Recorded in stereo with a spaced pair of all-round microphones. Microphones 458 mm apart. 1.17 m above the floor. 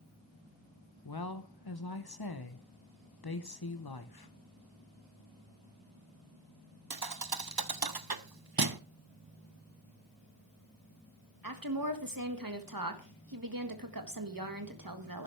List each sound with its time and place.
1.1 s a woman speaking: 55° left (ahead or behind), 1.1 m
6.9 s a thud: 50° right (ahead or behind), 0.7 m
11.4 s a woman speaking: 45° right (ahead or behind), 1.8 m